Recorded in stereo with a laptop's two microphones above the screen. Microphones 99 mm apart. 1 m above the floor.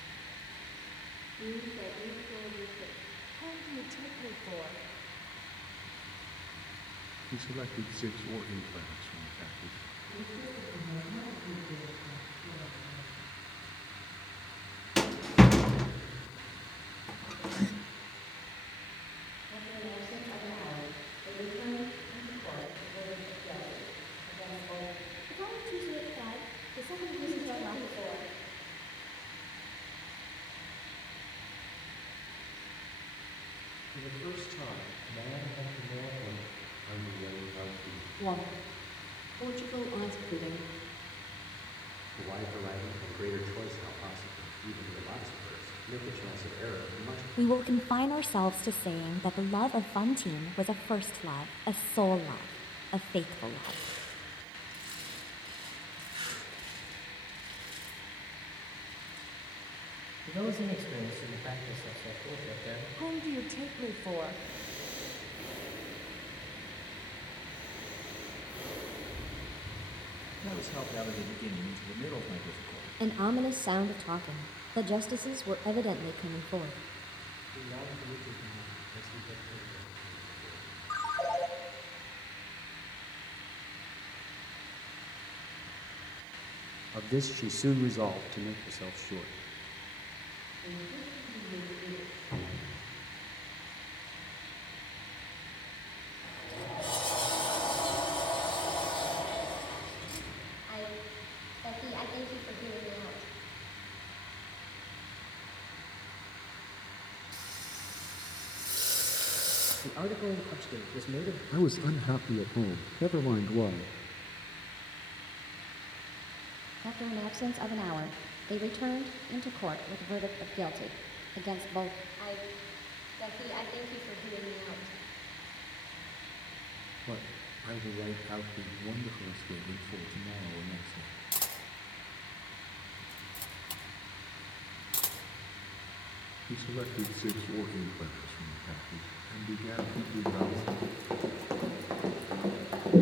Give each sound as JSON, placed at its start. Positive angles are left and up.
{"t": 1.4, "sound": "a woman speaking", "side_deg": -30, "distance_m": 2.0}
{"t": 3.4, "sound": "a woman speaking", "side_deg": -35, "distance_m": 1.3}
{"t": 7.3, "sound": "a man speaking", "side_deg": -10, "distance_m": 0.7}
{"t": 10.1, "sound": "a woman speaking", "side_deg": -75, "distance_m": 5.5}
{"t": 15.0, "sound": "a rattle", "side_deg": 5, "distance_m": 0.8}
{"t": 19.5, "sound": "a woman speaking", "side_deg": 40, "distance_m": 7.5}
{"t": 25.3, "sound": "a woman speaking", "side_deg": -50, "distance_m": 1.8}
{"t": 27.0, "sound": "a woman speaking", "side_deg": 15, "distance_m": 5.5}
{"t": 33.9, "sound": "a man speaking", "side_deg": 75, "distance_m": 3.5}
{"t": 36.2, "sound": "a man speaking", "side_deg": -80, "distance_m": 7.0}
{"t": 38.2, "sound": "a woman speaking", "side_deg": 80, "distance_m": 2.5}
{"t": 42.2, "sound": "a man speaking", "side_deg": -35, "distance_m": 2.5}
{"t": 47.4, "sound": "a woman speaking", "side_deg": 65, "distance_m": 0.5}
{"t": 53.6, "sound": "crushing", "side_deg": -80, "distance_m": 4.5}
{"t": 60.3, "sound": "a man speaking", "side_deg": -40, "distance_m": 1.7}
{"t": 63.0, "sound": "a woman speaking", "side_deg": -25, "distance_m": 1.4}
{"t": 64.3, "sound": "breathing", "side_deg": -15, "distance_m": 7.0}
{"t": 70.4, "sound": "a man speaking", "side_deg": 25, "distance_m": 1.8}
{"t": 73.0, "sound": "a woman speaking", "side_deg": -55, "distance_m": 0.6}
{"t": 77.5, "sound": "a man speaking", "side_deg": -45, "distance_m": 3.0}
{"t": 80.9, "sound": "a ringtone", "side_deg": 40, "distance_m": 1.0}
{"t": 86.9, "sound": "a man speaking", "side_deg": -35, "distance_m": 0.7}
{"t": 90.6, "sound": "a woman speaking", "side_deg": -80, "distance_m": 5.0}
{"t": 92.3, "sound": "a cupboard door", "side_deg": 20, "distance_m": 5.5}
{"t": 96.2, "sound": "a sliding door", "side_deg": 60, "distance_m": 1.7}
{"t": 100.7, "sound": "a woman speaking", "side_deg": 35, "distance_m": 5.0}
{"t": 107.3, "sound": "frying", "side_deg": -55, "distance_m": 4.0}
{"t": 109.8, "sound": "a man speaking", "side_deg": -5, "distance_m": 1.1}
{"t": 111.5, "sound": "a man speaking", "side_deg": 60, "distance_m": 0.5}
{"t": 116.8, "sound": "a woman speaking", "side_deg": -50, "distance_m": 0.7}
{"t": 122.2, "sound": "a woman speaking", "side_deg": 45, "distance_m": 4.0}
{"t": 127.1, "sound": "a man speaking", "side_deg": -50, "distance_m": 1.0}
{"t": 131.3, "sound": "a camera shutter", "side_deg": 60, "distance_m": 2.5}
{"t": 136.5, "sound": "a man speaking", "side_deg": 15, "distance_m": 1.2}
{"t": 139.8, "sound": "running footsteps", "side_deg": 25, "distance_m": 2.0}